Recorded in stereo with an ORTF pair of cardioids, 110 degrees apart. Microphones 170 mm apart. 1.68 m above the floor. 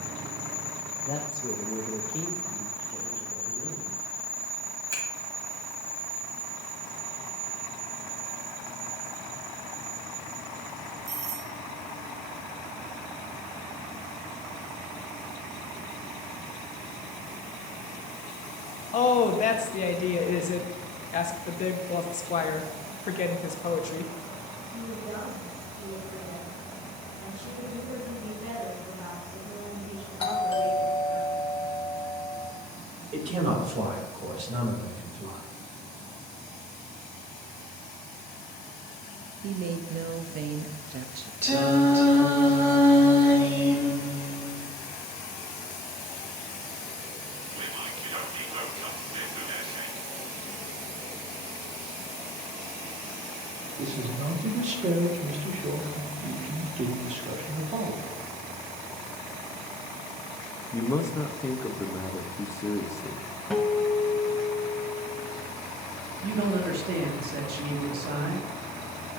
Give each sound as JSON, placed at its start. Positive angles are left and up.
{"t": 1.1, "sound": "a woman speaking", "azimuth_deg": 40, "distance_m": 0.8}
{"t": 4.9, "sound": "a finger snap", "azimuth_deg": -20, "distance_m": 3.0}
{"t": 11.1, "sound": "a doorbell", "azimuth_deg": -45, "distance_m": 1.3}
{"t": 18.9, "sound": "a woman speaking", "azimuth_deg": 50, "distance_m": 1.3}
{"t": 24.7, "sound": "a woman speaking", "azimuth_deg": -55, "distance_m": 4.5}
{"t": 30.2, "sound": "a doorbell", "azimuth_deg": 35, "distance_m": 2.0}
{"t": 33.1, "sound": "a man speaking", "azimuth_deg": -45, "distance_m": 3.5}
{"t": 39.4, "sound": "a woman speaking", "azimuth_deg": -60, "distance_m": 0.7}
{"t": 41.4, "sound": "singing", "azimuth_deg": -15, "distance_m": 2.0}
{"t": 47.5, "sound": "whispering", "azimuth_deg": -30, "distance_m": 1.4}
{"t": 53.8, "sound": "a man speaking", "azimuth_deg": -45, "distance_m": 1.9}
{"t": 60.7, "sound": "a man speaking", "azimuth_deg": 15, "distance_m": 0.9}
{"t": 63.5, "sound": "a guitar", "azimuth_deg": 0, "distance_m": 0.9}
{"t": 66.2, "sound": "a man speaking", "azimuth_deg": -65, "distance_m": 2.0}